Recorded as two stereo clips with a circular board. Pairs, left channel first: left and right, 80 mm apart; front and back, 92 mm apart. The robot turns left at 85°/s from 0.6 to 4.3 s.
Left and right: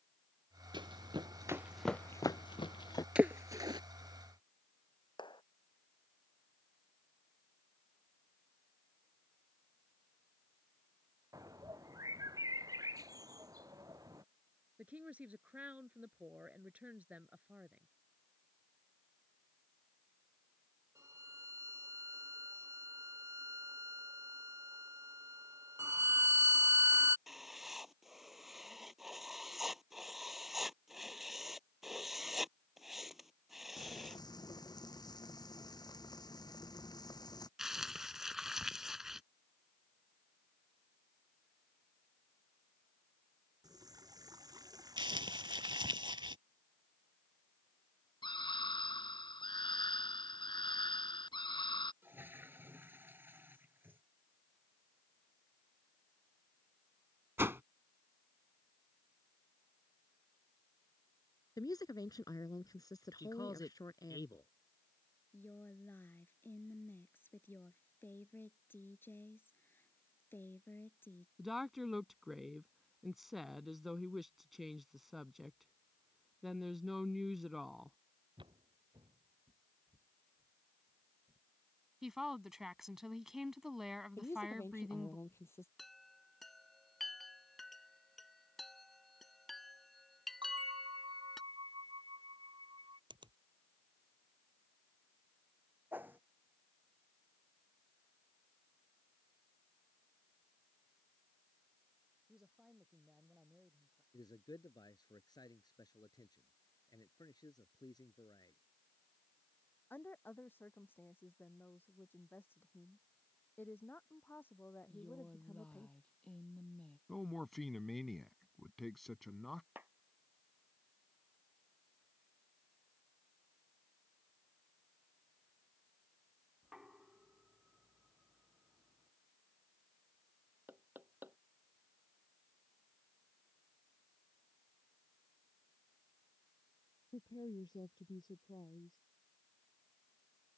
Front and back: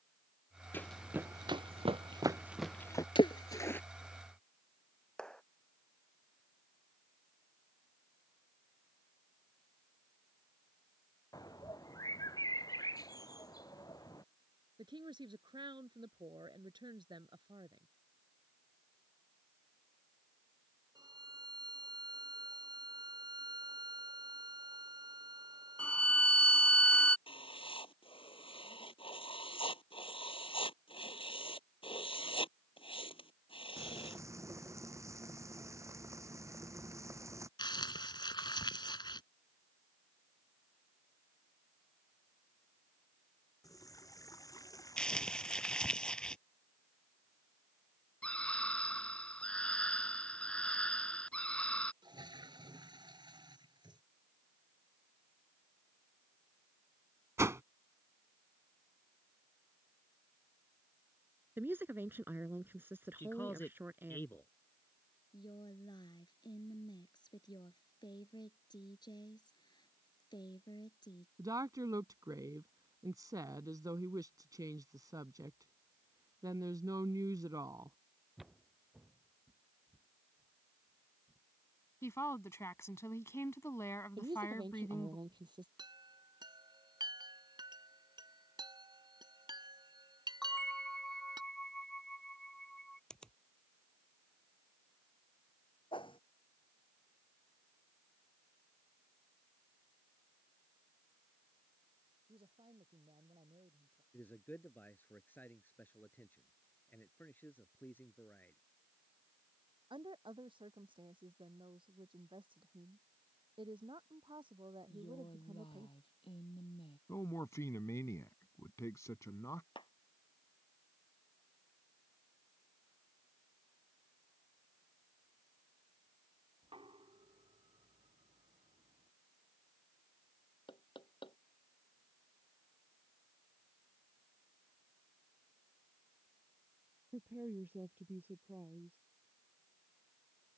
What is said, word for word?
The king receives a crown from the poor and returns them a farthing. The music of ancient Ireland consisted he wholly of it short air. Able. You're live in the mix with your favorite D J's favorite D J. The doctor looked grave and said, as though he wished to change the subject, "Then there's no news at all." He followed the tracks until he came to the lair of the, the fire-breathing... He was a fine-looking man when I married him. It is a good device for exciting special attention, and it furnishes a pleasing variety. Under other circumstances than those which invested him, it is not impossible that he You're would have become a patron. In the mix. No morphinomaniac would take such a knock. Prepare yourself to be surprised.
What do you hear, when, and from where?
0.7 s running footsteps: 70° right; by 3.0 s 45° left
3.1 s a splash: 15° right; by 3.8 s 70° right
5.2 s a clap: 80° left
11.3 s a bird: 50° right
14.8 s a woman speaking: 160° right
20.9 s a violin: 140° right
25.8 s a violin: 70° right
27.3 s writing: 5° right
33.8 s frying: 120° left
37.6 s crumpling: 5° right
43.6 s a running tap: 55° right
45.0 s crumpling: 80° right
48.2 s a scream: 75° left
52.0 s a toilet flushing: 155° right
57.4 s a whoosh: 135° right
61.6 s a woman speaking: 115° left
63.2 s a man speaking: 60° left
65.3 s a woman speaking: 30° left
71.4 s a woman speaking: 175° right
78.4 s footsteps: 95° right; by 81.5 s 115° right
82.0 s a woman speaking: 10° right
84.2 s a woman speaking: 145° left
85.8 s a chime: 175° left
90.4 s a bell: 85° right
93.1 s a finger snap: 85° right
95.9 s a whoosh: 25° right
102.3 s a man speaking: 175° right
104.1 s a man speaking: 65° left
109.9 s a woman speaking: 155° left
114.9 s a woman speaking: 10° left
117.1 s a man speaking: 5° left
119.8 s a clap: 25° right
126.6 s knocking: 170° right
130.7 s knocking: 25° right
137.1 s a woman speaking: 110° left